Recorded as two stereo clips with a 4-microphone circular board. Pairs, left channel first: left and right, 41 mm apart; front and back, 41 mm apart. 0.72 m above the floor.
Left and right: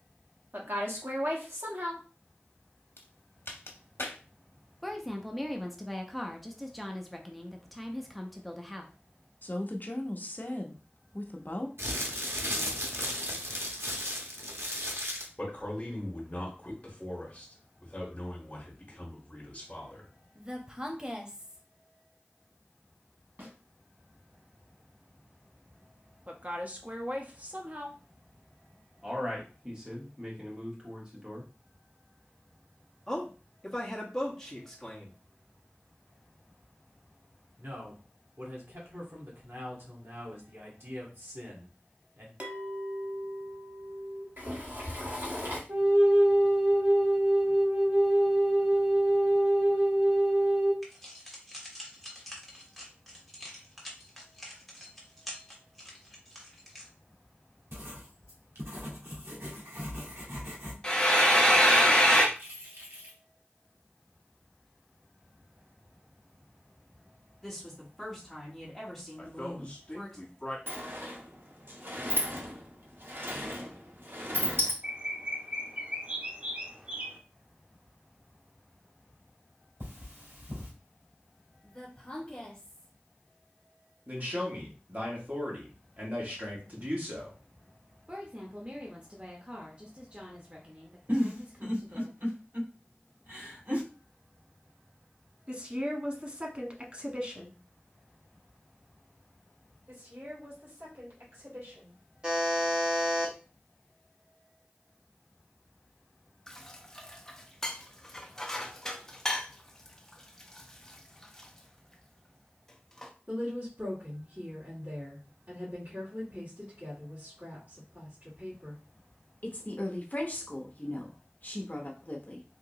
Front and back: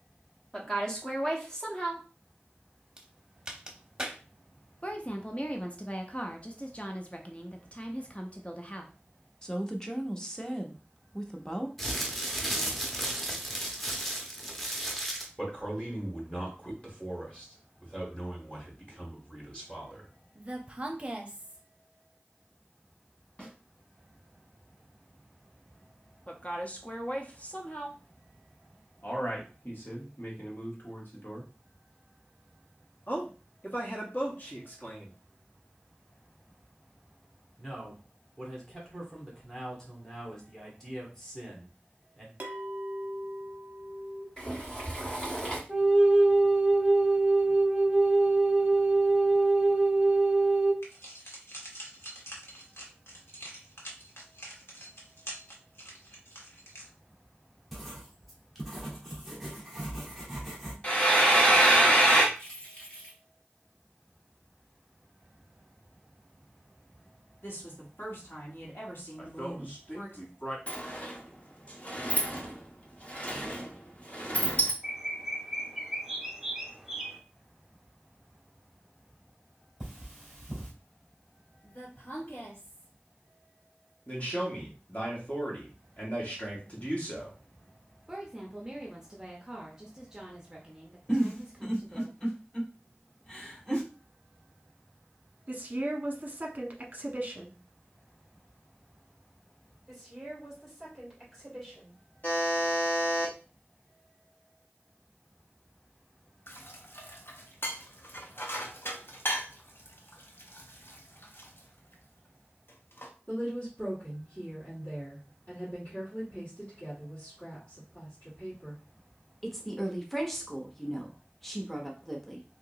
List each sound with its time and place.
0.5 s a woman speaking: 70° right, 1.1 m
3.0 s a crack: 105° left, 0.7 m
4.8 s a woman speaking: straight ahead, 0.5 m
9.4 s a woman speaking: 70° left, 0.7 m
11.8 s crumpling: 85° right, 0.7 m
15.4 s a man speaking: 50° left, 1.4 m
20.4 s a woman speaking: 145° right, 0.8 m
23.4 s a snare drum: 65° right, 2.5 m
26.3 s a woman speaking: 50° right, 0.7 m
29.0 s a man speaking: 20° right, 1.4 m
33.1 s a man speaking: 10° left, 1.2 m
37.6 s a man speaking: 80° right, 1.7 m
42.4 s a clink: 140° right, 0.8 m
44.4 s boiling: 70° right, 2.5 m
45.7 s a flute: 110° right, 1.1 m
50.8 s keys jangling: 5° left, 1.1 m
57.7 s writing: 90° right, 1.2 m
60.8 s frying: 35° left, 1.0 m
62.4 s keys jangling: 70° right, 3 m
67.4 s a woman speaking: straight ahead, 1.6 m
69.2 s a man speaking: 35° left, 1.5 m
70.7 s a sliding door: 55° right, 0.7 m
74.8 s a bird: 110° right, 0.7 m
79.8 s cutlery clinking: 100° right, 2.5 m
81.6 s a woman speaking: 30° left, 1.5 m
84.1 s a man speaking: 50° right, 1.5 m
88.1 s a woman speaking: 120° right, 0.7 m
91.1 s a giggle: 80° right, 2.5 m
95.5 s a woman speaking: 140° right, 1.0 m
99.9 s a woman speaking: 90° right, 2.5 m
102.2 s a buzzer: 25° right, 1.1 m
106.5 s dishes clattering: 15° left, 0.5 m
113.3 s a woman speaking: 60° right, 1.9 m
119.4 s a woman speaking: 85° left, 0.7 m